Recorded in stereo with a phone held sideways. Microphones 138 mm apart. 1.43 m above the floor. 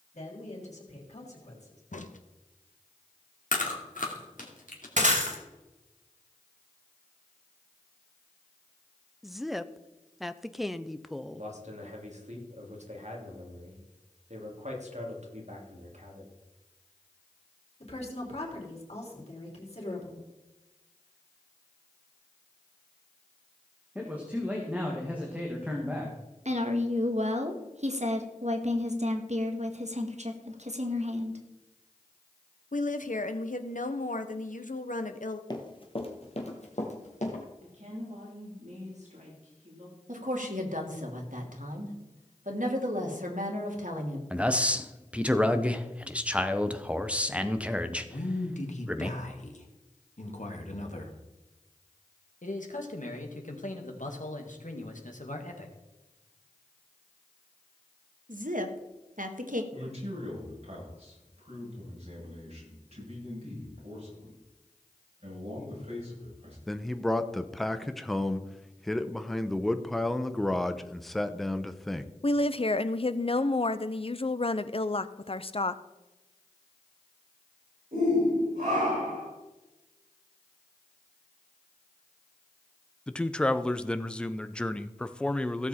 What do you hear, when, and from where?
0.1 s a man speaking: 60° left (ahead or behind), 3.5 m
1.9 s a crack: 70° left (ahead or behind), 1.0 m
3.5 s chewing: 75° left (ahead or behind), 2.5 m
5.0 s breaking glass: 70° right (ahead or behind), 2.5 m
9.2 s a woman speaking: centre (ahead or behind), 0.6 m
11.4 s a man speaking: 60° right (ahead or behind), 3 m
17.8 s a woman speaking: 50° left (ahead or behind), 3.5 m
23.9 s a man speaking: 10° right (ahead or behind), 1.9 m
26.4 s a woman speaking: 55° right (ahead or behind), 1.4 m
32.7 s a woman speaking: 75° left (ahead or behind), 0.9 m
35.5 s running footsteps: 30° left (ahead or behind), 1.6 m; by 37.4 s 65° left (ahead or behind), 3 m
37.6 s a woman speaking: 60° right (ahead or behind), 3 m
40.1 s a woman speaking: 75° right (ahead or behind), 2.5 m
44.3 s a man speaking: 10° right (ahead or behind), 0.8 m
48.1 s a man speaking: 60° left (ahead or behind), 2.0 m
52.4 s a man speaking: 70° left (ahead or behind), 1.9 m
58.3 s a woman speaking: 80° right, 1.4 m
59.7 s a man speaking: 50° right (ahead or behind), 7.5 m
66.7 s a man speaking: centre (ahead or behind), 0.7 m
72.2 s a woman speaking: 45° left (ahead or behind), 0.6 m
77.9 s a shout: 80° right, 5.5 m
83.1 s a man speaking: 5° left (ahead or behind), 0.6 m